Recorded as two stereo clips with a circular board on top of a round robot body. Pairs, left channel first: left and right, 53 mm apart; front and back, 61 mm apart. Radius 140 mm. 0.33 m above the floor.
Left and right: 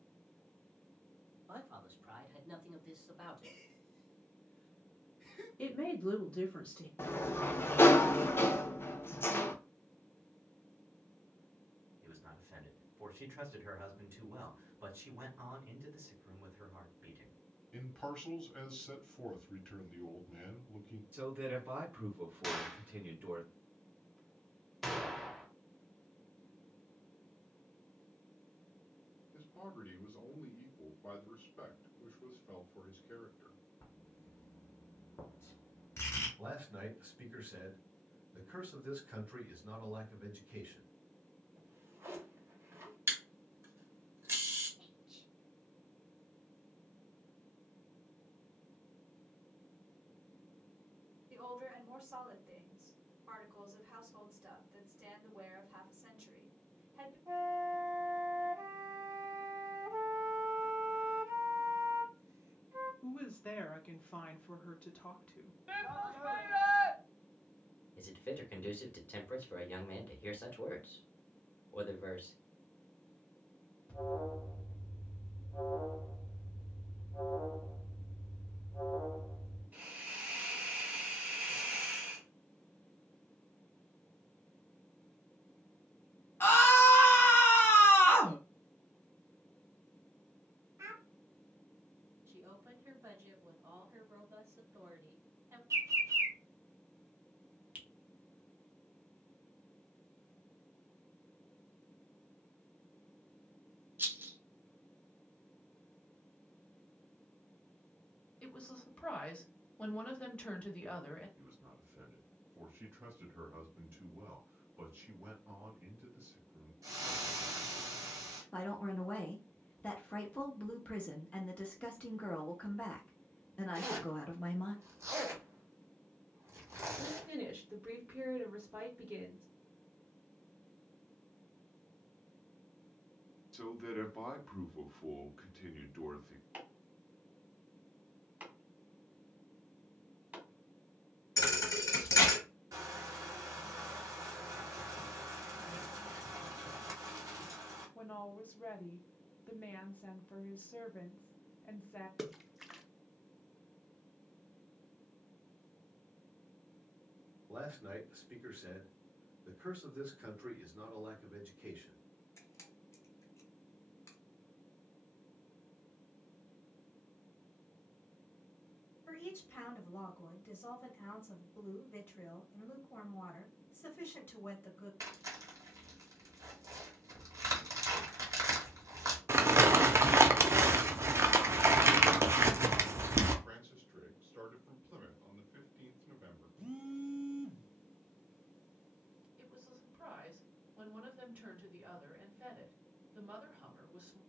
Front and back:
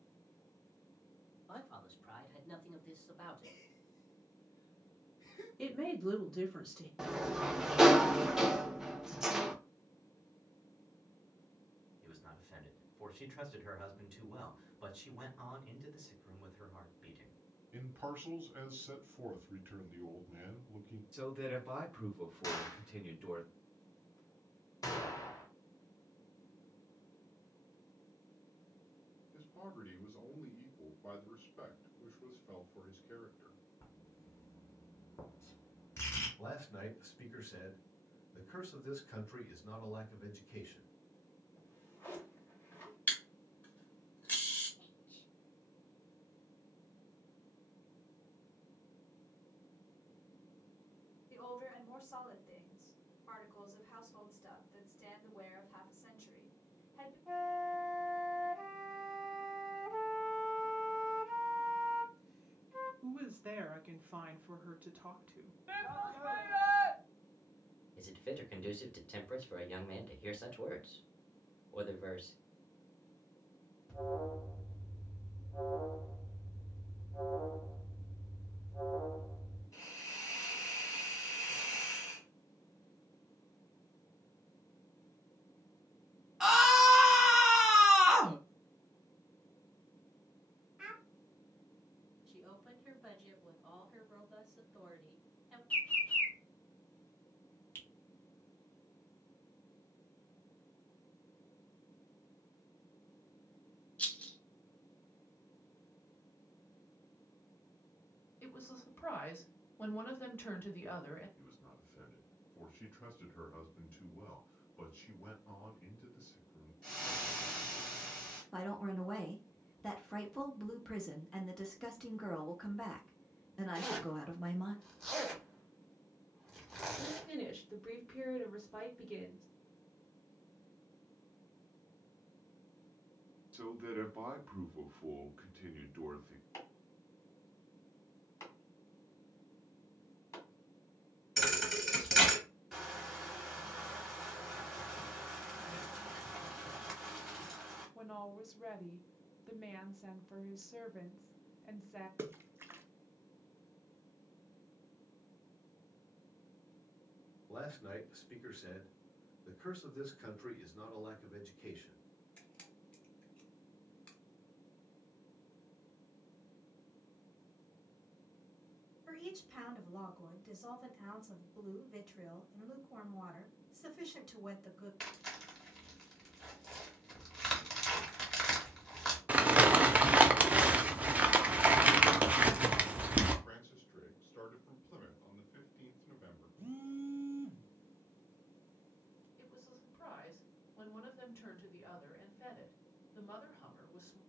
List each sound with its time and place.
1.5 s a man speaking: 70° right, 1.7 m; by 3.6 s 15° left, 1.4 m
3.4 s a gasp: 5° left, 0.9 m
5.6 s a woman speaking: 75° left, 1.3 m
7.0 s a sliding door: 100° left, 0.7 m
12.0 s a man speaking: 85° right, 1.9 m
17.7 s a man speaking: 150° left, 1.6 m
21.1 s a man speaking: 115° right, 1.6 m
22.4 s a gunshot: straight ahead, 0.8 m
29.3 s a man speaking: 45° left, 1.1 m
33.8 s writing: 50° left, 0.9 m
36.4 s a man speaking: 35° right, 1.9 m
41.6 s a drawer: 55° right, 1.3 m
43.1 s a camera shutter: 60° right, 1.6 m
44.8 s whispering: 25° right, 0.9 m
51.3 s a woman speaking: 30° right, 1.9 m
57.3 s a flute: 95° right, 0.9 m
63.0 s a woman speaking: 140° left, 0.9 m
65.7 s a shout: 150° right, 1.0 m
68.0 s a man speaking: 55° left, 1.3 m
73.9 s an alarm: 80° left, 1.9 m
79.7 s a hiss: 30° right, 1.8 m
86.4 s a scream: 100° left, 1.3 m
90.8 s a child speaking: 100° right, 1.3 m
92.3 s a woman speaking: 85° right, 1.8 m
95.7 s a bird: 70° right, 0.9 m
97.8 s a finger snap: 40° right, 1.1 m
104.0 s a rattle: 60° right, 0.9 m
108.4 s a woman speaking: 35° left, 1.4 m
111.4 s a man speaking: 55° right, 1.8 m
116.8 s frying: 75° right, 1.5 m
118.5 s a woman speaking: 70° left, 0.9 m
123.8 s a zipper: 80° right, 1.4 m
127.0 s a woman speaking: 80° right, 1.6 m
133.5 s a man speaking: 165° left, 0.8 m
136.5 s chopping: 35° right, 1.9 m
141.4 s a thud: 85° left, 0.9 m
142.7 s crushing: 90° right, 1.3 m
147.9 s a woman speaking: 95° left, 0.9 m
152.2 s a splash: 175° right, 0.6 m
157.5 s a man speaking: 65° right, 1.8 m
162.4 s a camera shutter: 70° left, 0.9 m
169.1 s a woman speaking: 85° left, 1.4 m
175.0 s tearing paper: 85° right, 1.3 m
179.3 s crumpling: 115° right, 0.5 m
183.4 s a man speaking: 45° right, 1.6 m
186.6 s a phone buzzing: 150° right, 0.6 m
189.4 s a woman speaking: 35° right, 2.0 m